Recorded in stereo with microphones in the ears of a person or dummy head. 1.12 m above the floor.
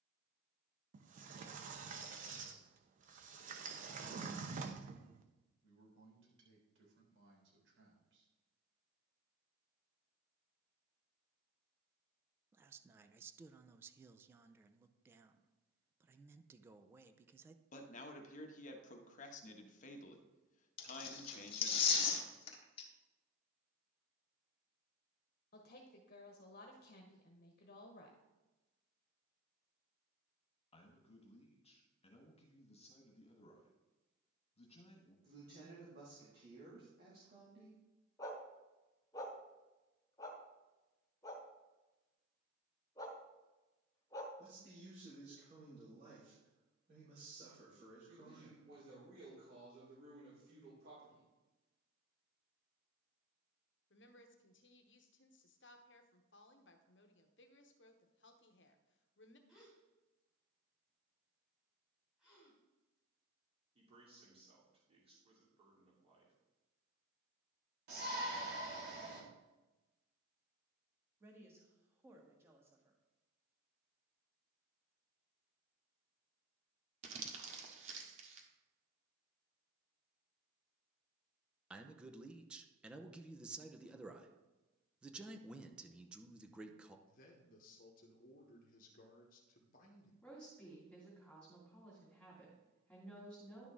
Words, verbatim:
We were going to take different lines of trams. Last night I stood on those hills yonder and looked down, but I meant to go away because I... But now it appeared he had procrastinated fatally. Time and change had... I'll take the girls a lot of candy and make it all right. I am a good leech, and I will give you the sight of the other eye. The giant... Lieutenant of Musketeers? Asked Gondy. What's the use of his coming to life when he must suffer for his crime? Religion was the real cause of the ruin of feudal property. Remember, its continued use tends to stop hair from falling by promoting a vigorous growth of healthy hair. Remember... He braced himself to the exquisite burden of life. Reddy is horribly jealous of her. I am a good leech, and I will give you the sight of the other eye. The giant went, and he drew the great call. Then the Sultan ordered his guards to bind him. Roast beef is a cosmopolitan habit, and knows no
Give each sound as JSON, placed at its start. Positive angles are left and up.
{"t": 0.9, "sound": "a sliding door", "side_deg": -45, "distance_m": 0.7}
{"t": 5.6, "sound": "a man speaking", "side_deg": -75, "distance_m": 3.5}
{"t": 12.5, "sound": "a man speaking", "side_deg": -20, "distance_m": 0.5}
{"t": 17.7, "sound": "a man speaking", "side_deg": 45, "distance_m": 1.0}
{"t": 20.8, "sound": "tearing paper", "side_deg": 30, "distance_m": 1.5}
{"t": 25.5, "sound": "a woman speaking", "side_deg": 45, "distance_m": 1.1}
{"t": 30.7, "sound": "a man speaking", "side_deg": 35, "distance_m": 1.4}
{"t": 35.2, "sound": "a woman speaking", "side_deg": -60, "distance_m": 2.5}
{"t": 38.2, "sound": "a dog barking", "side_deg": 20, "distance_m": 1.4}
{"t": 44.4, "sound": "a man speaking", "side_deg": -65, "distance_m": 4.0}
{"t": 48.1, "sound": "a man speaking", "side_deg": -65, "distance_m": 3.5}
{"t": 53.9, "sound": "a woman speaking", "side_deg": 55, "distance_m": 0.9}
{"t": 59.5, "sound": "a gasp", "side_deg": -5, "distance_m": 2.5}
{"t": 63.8, "sound": "a man speaking", "side_deg": -35, "distance_m": 2.5}
{"t": 67.9, "sound": "a shout", "side_deg": -60, "distance_m": 2.5}
{"t": 71.2, "sound": "a woman speaking", "side_deg": -10, "distance_m": 1.6}
{"t": 77.0, "sound": "crumpling", "side_deg": -45, "distance_m": 1.4}
{"t": 81.7, "sound": "a man speaking", "side_deg": -10, "distance_m": 0.7}
{"t": 87.1, "sound": "a man speaking", "side_deg": 45, "distance_m": 1.2}
{"t": 90.2, "sound": "a woman speaking", "side_deg": 5, "distance_m": 3.0}